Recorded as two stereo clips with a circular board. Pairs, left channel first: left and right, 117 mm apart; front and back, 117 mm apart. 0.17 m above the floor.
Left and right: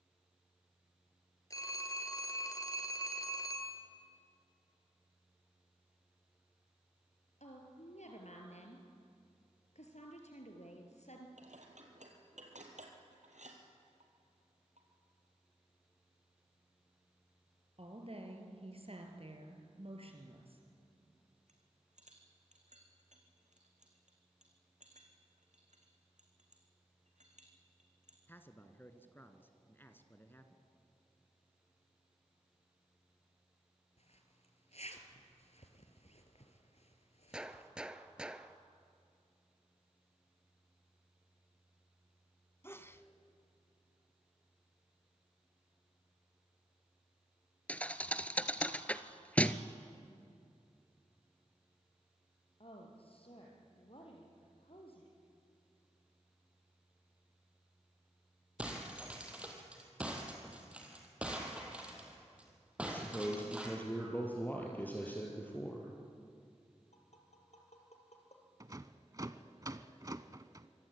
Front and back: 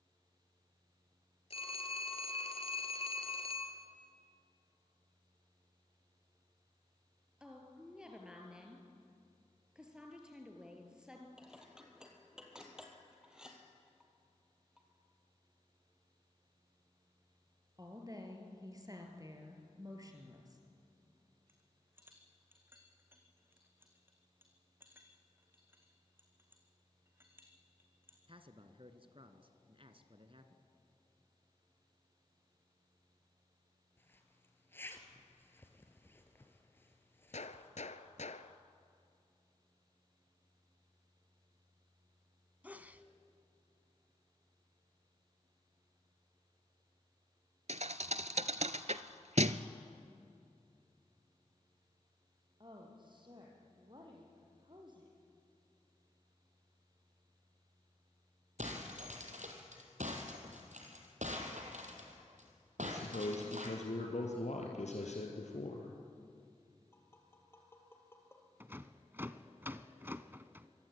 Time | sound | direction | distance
1.5 | a phone ringing | 30° left | 2.5 m
7.4 | a woman speaking | 95° left | 3.5 m
11.4 | dishes clattering | 95° right | 3.5 m
17.8 | a woman speaking | 125° right | 4 m
21.5 | a rattle | 110° right | 3 m
28.3 | a man speaking | 160° left | 2.0 m
34.0 | a zipper | 70° left | 2.5 m
37.3 | a gunshot | 10° right | 1.0 m
42.6 | a sneeze | 120° left | 1.2 m
47.7 | a thud | 170° left | 0.9 m
52.6 | a woman speaking | 130° left | 6 m
58.6 | breaking glass | 170° right | 3.5 m
62.8 | a man speaking | 15° left | 3.5 m
66.9 | tapping | 70° left | 4 m
68.6 | a rattle | 120° right | 0.8 m